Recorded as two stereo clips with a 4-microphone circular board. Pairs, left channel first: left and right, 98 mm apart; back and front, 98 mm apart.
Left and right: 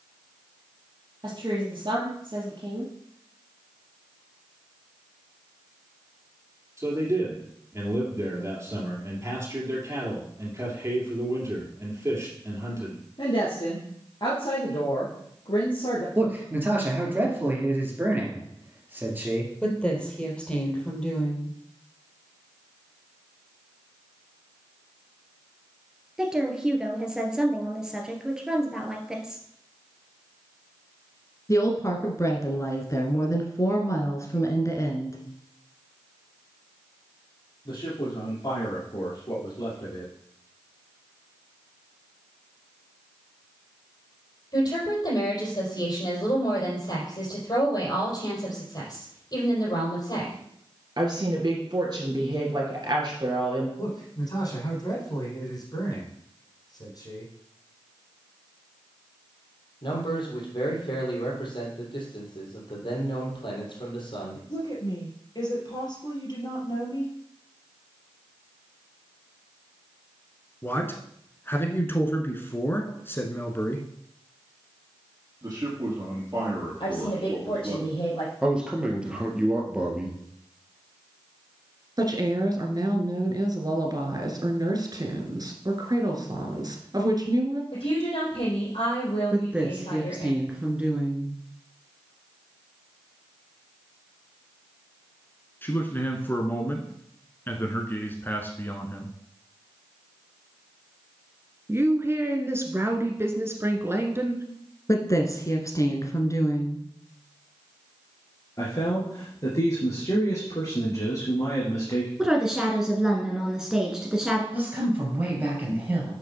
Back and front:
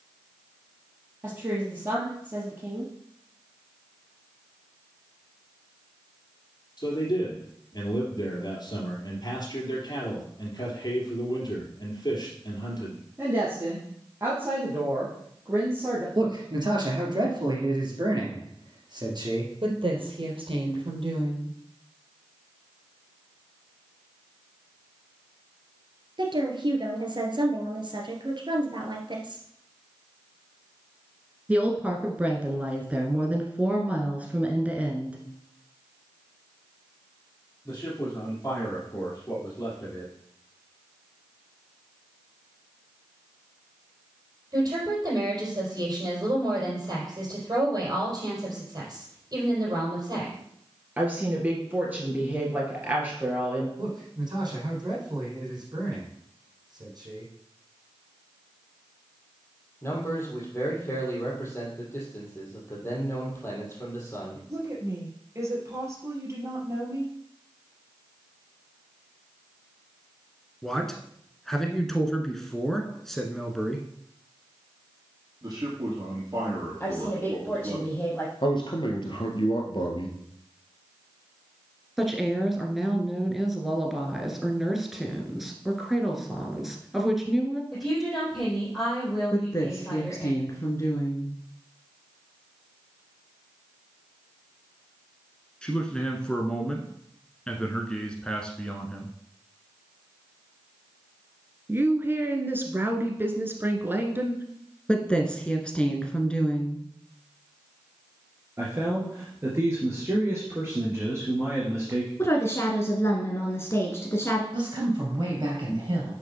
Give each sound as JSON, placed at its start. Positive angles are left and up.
{"t": 1.2, "sound": "a woman speaking", "azimuth_deg": -55, "distance_m": 3.0}
{"t": 6.8, "sound": "a man speaking", "azimuth_deg": -145, "distance_m": 3.0}
{"t": 13.2, "sound": "a woman speaking", "azimuth_deg": 60, "distance_m": 2.5}
{"t": 16.1, "sound": "a man speaking", "azimuth_deg": -25, "distance_m": 2.5}
{"t": 19.6, "sound": "a woman speaking", "azimuth_deg": 10, "distance_m": 3.0}
{"t": 26.2, "sound": "a woman speaking", "azimuth_deg": -10, "distance_m": 1.9}
{"t": 31.5, "sound": "a woman speaking", "azimuth_deg": 65, "distance_m": 1.2}
{"t": 37.6, "sound": "a man speaking", "azimuth_deg": 120, "distance_m": 3.0}
{"t": 44.5, "sound": "a woman speaking", "azimuth_deg": 45, "distance_m": 4.5}
{"t": 51.0, "sound": "a woman speaking", "azimuth_deg": -65, "distance_m": 2.0}
{"t": 53.8, "sound": "a man speaking", "azimuth_deg": 45, "distance_m": 4.5}
{"t": 59.8, "sound": "a man speaking", "azimuth_deg": 115, "distance_m": 3.5}
{"t": 64.5, "sound": "a woman speaking", "azimuth_deg": 55, "distance_m": 3.5}
{"t": 70.6, "sound": "a man speaking", "azimuth_deg": 100, "distance_m": 1.1}
{"t": 75.4, "sound": "a man speaking", "azimuth_deg": -50, "distance_m": 3.0}
{"t": 76.8, "sound": "a woman speaking", "azimuth_deg": 120, "distance_m": 4.0}
{"t": 78.4, "sound": "a man speaking", "azimuth_deg": -170, "distance_m": 2.0}
{"t": 82.0, "sound": "a woman speaking", "azimuth_deg": -85, "distance_m": 1.6}
{"t": 87.7, "sound": "a woman speaking", "azimuth_deg": 90, "distance_m": 3.5}
{"t": 89.3, "sound": "a woman speaking", "azimuth_deg": -155, "distance_m": 1.3}
{"t": 95.6, "sound": "a man speaking", "azimuth_deg": 115, "distance_m": 1.1}
{"t": 101.7, "sound": "a woman speaking", "azimuth_deg": -50, "distance_m": 1.4}
{"t": 104.9, "sound": "a woman speaking", "azimuth_deg": 110, "distance_m": 1.4}
{"t": 108.6, "sound": "a man speaking", "azimuth_deg": 50, "distance_m": 2.5}
{"t": 112.2, "sound": "a woman speaking", "azimuth_deg": -170, "distance_m": 1.3}
{"t": 114.5, "sound": "a woman speaking", "azimuth_deg": -25, "distance_m": 3.0}